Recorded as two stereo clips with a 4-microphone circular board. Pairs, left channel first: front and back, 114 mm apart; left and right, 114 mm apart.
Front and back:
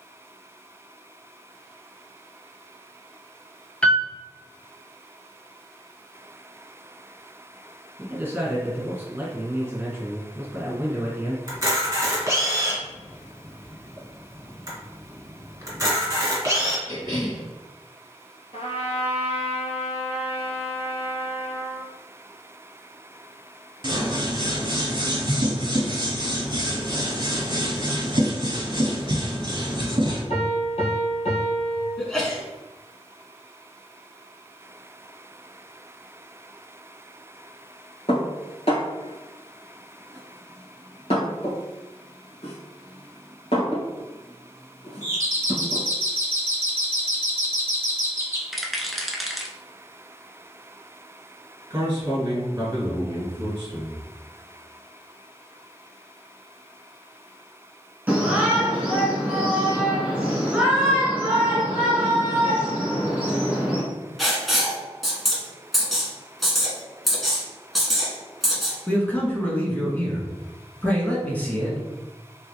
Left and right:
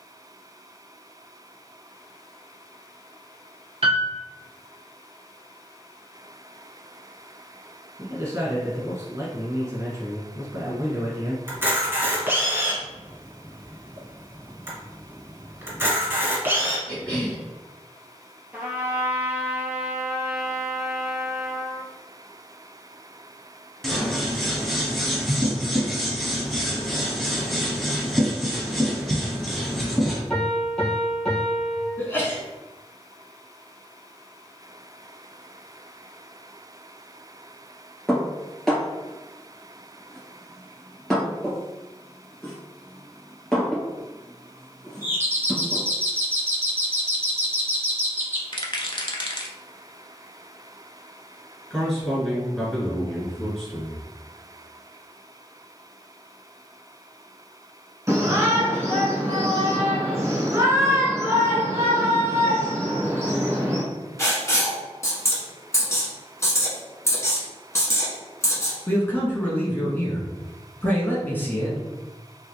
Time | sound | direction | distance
3.8 | a piano | 80° right | 0.8 m
8.0 | a man speaking | 130° right | 1.5 m
11.5 | a camera shutter | 140° right | 1.4 m
16.9 | a cough | 15° left | 1.8 m
18.5 | a trumpet | 15° right | 0.8 m
23.8 | scissors | 175° left | 1.2 m
30.3 | a piano | 5° left | 1.5 m
32.0 | a sneeze | 75° left | 1.1 m
38.1 | dishes clattering | 5° left | 1.7 m
45.0 | a doorbell | 130° right | 1.8 m
48.5 | a rattle | 90° left | 0.6 m
51.7 | a man speaking | 160° left | 1.4 m
58.1 | a shout | 120° right | 1.2 m
64.2 | writing | 90° left | 1.2 m
68.9 | a man speaking | 50° left | 1.0 m